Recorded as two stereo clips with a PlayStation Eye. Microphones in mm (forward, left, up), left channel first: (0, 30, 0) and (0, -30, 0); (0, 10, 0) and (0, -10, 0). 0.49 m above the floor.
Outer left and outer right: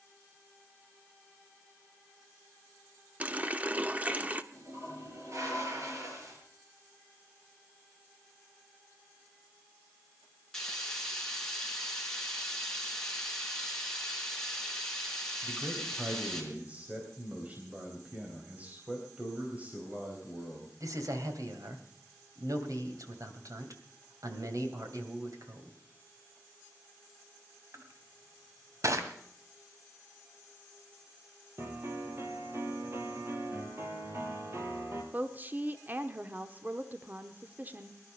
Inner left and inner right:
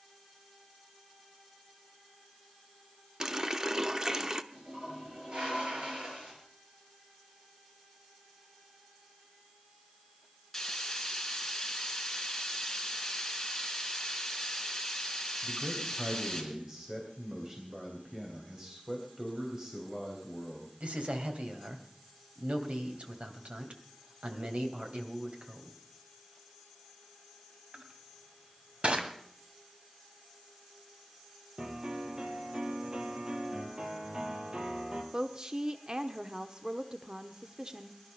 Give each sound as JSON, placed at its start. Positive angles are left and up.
{"t": 3.2, "sound": "a running tap", "side_deg": -25, "distance_m": 0.7}
{"t": 4.5, "sound": "a toilet flushing", "side_deg": -55, "distance_m": 6.0}
{"t": 10.5, "sound": "frying", "side_deg": 5, "distance_m": 4.5}
{"t": 15.4, "sound": "a man speaking", "side_deg": -25, "distance_m": 3.0}
{"t": 20.8, "sound": "a man speaking", "side_deg": -70, "distance_m": 2.5}
{"t": 27.7, "sound": "crushing", "side_deg": -60, "distance_m": 1.7}
{"t": 31.6, "sound": "a piano", "side_deg": -45, "distance_m": 2.5}
{"t": 35.1, "sound": "a woman speaking", "side_deg": -30, "distance_m": 1.1}